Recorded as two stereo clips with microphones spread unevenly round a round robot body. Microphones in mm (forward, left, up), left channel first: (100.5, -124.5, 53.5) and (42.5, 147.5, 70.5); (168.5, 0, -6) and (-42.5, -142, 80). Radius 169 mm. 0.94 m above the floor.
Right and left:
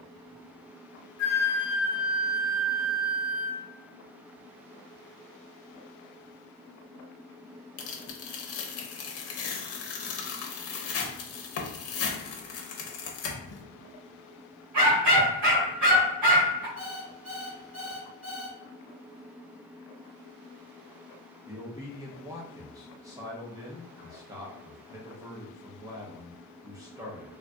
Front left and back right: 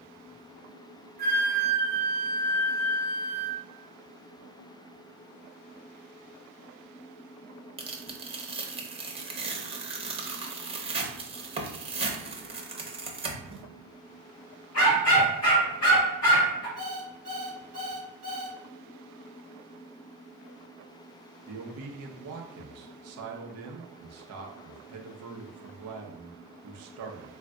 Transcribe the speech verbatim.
The obedient Watkins sidled in and stopped with head averted from Gladwin, who started.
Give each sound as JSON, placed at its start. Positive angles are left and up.
{"t": 1.2, "sound": "a flute", "azimuth_deg": -110, "distance_m": 0.9}
{"t": 7.8, "sound": "tearing paper", "azimuth_deg": -65, "distance_m": 0.8}
{"t": 14.7, "sound": "a dog barking", "azimuth_deg": 85, "distance_m": 1.6}
{"t": 16.8, "sound": "an alarm clock", "azimuth_deg": 155, "distance_m": 1.9}
{"t": 21.5, "sound": "a man speaking", "azimuth_deg": 180, "distance_m": 0.5}